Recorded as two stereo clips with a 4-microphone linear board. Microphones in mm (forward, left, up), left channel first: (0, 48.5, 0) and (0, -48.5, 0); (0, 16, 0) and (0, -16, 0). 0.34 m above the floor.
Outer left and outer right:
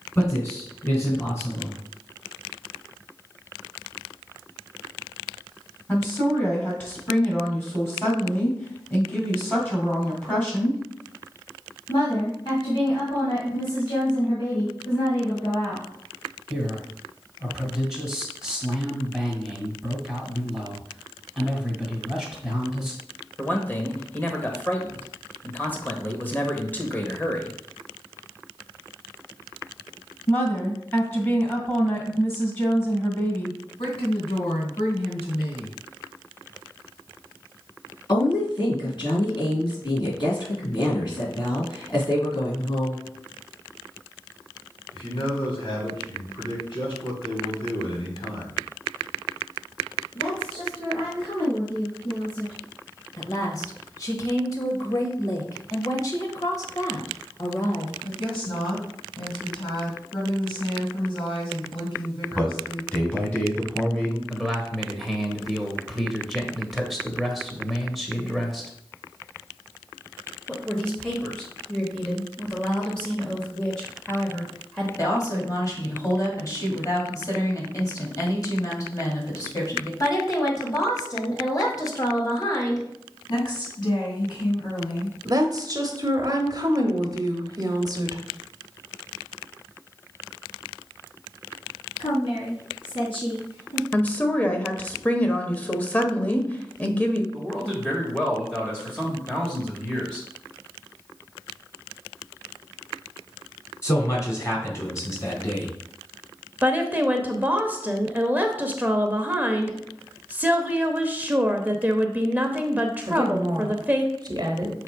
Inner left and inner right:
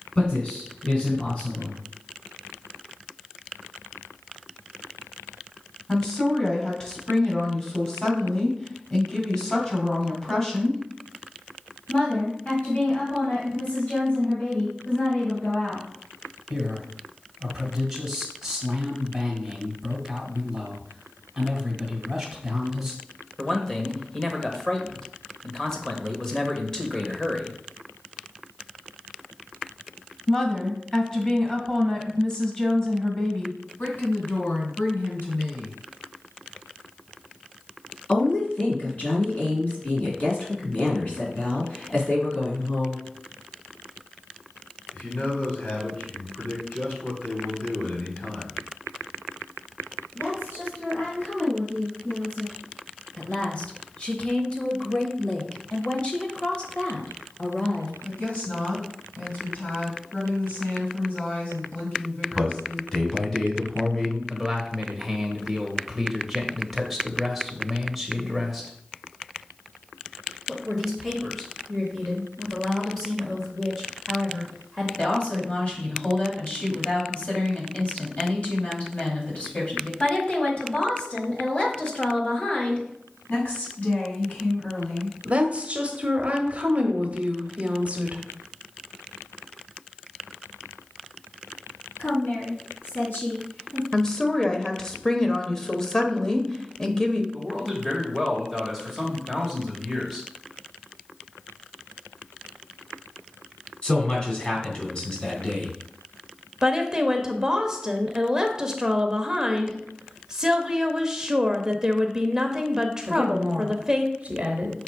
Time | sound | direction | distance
0.1 | a man speaking | 25° left (ahead or behind) | 3 m
5.9 | a woman speaking | 25° left (ahead or behind) | 3 m
11.9 | a woman speaking | 55° left (ahead or behind) | 2.5 m
16.5 | a man speaking | centre (ahead or behind) | 1.8 m
23.4 | a man speaking | 20° left (ahead or behind) | 1.2 m
30.3 | a woman speaking | 25° left (ahead or behind) | 1.9 m
33.8 | a woman speaking | 70° left (ahead or behind) | 3 m
38.1 | a woman speaking | 50° left (ahead or behind) | 3 m
44.9 | a man speaking | 60° left (ahead or behind) | 2.5 m
50.1 | a woman speaking | 60° left (ahead or behind) | 2.5 m
53.2 | a woman speaking | 35° left (ahead or behind) | 1.3 m
58.0 | a woman speaking | 60° left (ahead or behind) | 2.5 m
62.3 | a man speaking | 15° left (ahead or behind) | 2.5 m
64.3 | a man speaking | centre (ahead or behind) | 1.4 m
70.5 | a woman speaking | 5° left (ahead or behind) | 1.4 m
75.0 | a woman speaking | 35° left (ahead or behind) | 2 m
80.0 | a woman speaking | 40° left (ahead or behind) | 1.6 m
83.3 | a woman speaking | 50° left (ahead or behind) | 3 m
85.2 | a woman speaking | 40° right (ahead or behind) | 1.1 m
92.0 | a woman speaking | 60° left (ahead or behind) | 3 m
93.9 | a woman speaking | 15° left (ahead or behind) | 0.9 m
97.3 | a man speaking | 10° left (ahead or behind) | 1.4 m
103.8 | a man speaking | 35° left (ahead or behind) | 2.5 m
106.6 | a woman speaking | 20° right (ahead or behind) | 0.9 m
113.1 | a woman speaking | 45° right (ahead or behind) | 1.1 m